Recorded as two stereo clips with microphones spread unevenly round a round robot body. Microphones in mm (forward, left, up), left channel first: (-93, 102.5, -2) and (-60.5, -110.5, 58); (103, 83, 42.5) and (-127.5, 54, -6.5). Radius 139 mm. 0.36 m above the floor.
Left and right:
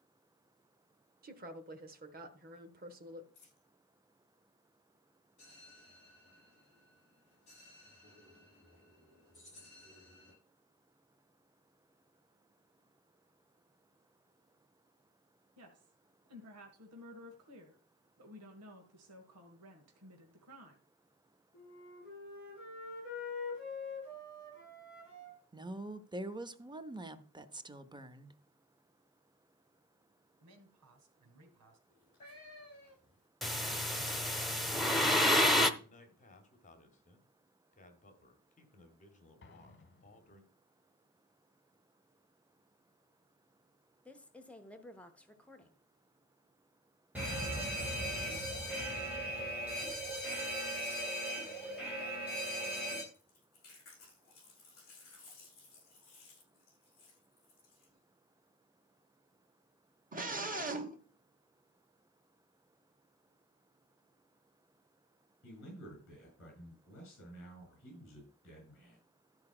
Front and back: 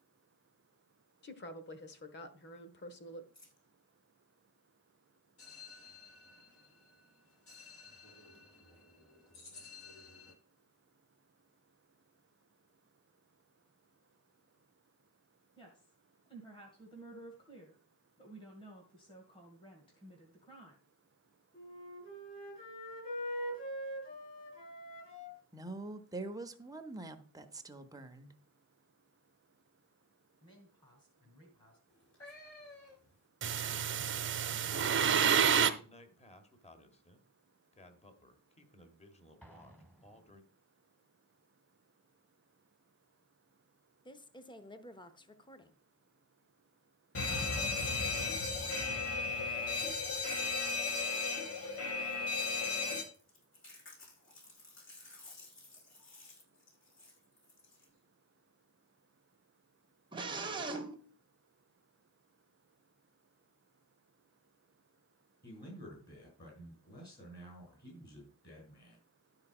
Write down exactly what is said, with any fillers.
She probably has forgotten her own personal... Yes, and perhaps with the murder of Clear, but we don't know if the so-called Rent committed the crime. No, there was one lamp that still burned. Min passed and repassed. The night passed without incident. Tad Butler keeping a vigilant watch all during... This is a LibriVox recording. He lingered a bit, but in less than an hour, he was a dead man.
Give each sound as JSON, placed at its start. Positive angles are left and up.
{"t": 1.2, "sound": "a woman speaking", "azimuth_deg": -30, "distance_m": 1.3}
{"t": 3.3, "sound": "a dropped coin", "azimuth_deg": 60, "distance_m": 5.0}
{"t": 5.4, "sound": "a bell", "azimuth_deg": 35, "distance_m": 6.5}
{"t": 9.3, "sound": "keys jangling", "azimuth_deg": 10, "distance_m": 3.0}
{"t": 15.6, "sound": "a woman speaking", "azimuth_deg": -70, "distance_m": 2.0}
{"t": 21.5, "sound": "a flute", "azimuth_deg": 60, "distance_m": 6.5}
{"t": 25.5, "sound": "a woman speaking", "azimuth_deg": -160, "distance_m": 1.0}
{"t": 30.4, "sound": "a man speaking", "azimuth_deg": -70, "distance_m": 3.0}
{"t": 31.9, "sound": "a cat meowing", "azimuth_deg": 35, "distance_m": 8.5}
{"t": 33.4, "sound": "breathing", "azimuth_deg": 180, "distance_m": 1.1}
{"t": 35.8, "sound": "a man speaking", "azimuth_deg": 75, "distance_m": 1.7}
{"t": 39.4, "sound": "an explosion", "azimuth_deg": 100, "distance_m": 1.7}
{"t": 44.0, "sound": "a woman speaking", "azimuth_deg": 80, "distance_m": 0.9}
{"t": 47.1, "sound": "a fire alarm", "azimuth_deg": 15, "distance_m": 3.0}
{"t": 53.1, "sound": "chewing", "azimuth_deg": 40, "distance_m": 6.0}
{"t": 60.1, "sound": "a scream", "azimuth_deg": -135, "distance_m": 1.8}
{"t": 65.4, "sound": "a man speaking", "azimuth_deg": 55, "distance_m": 5.5}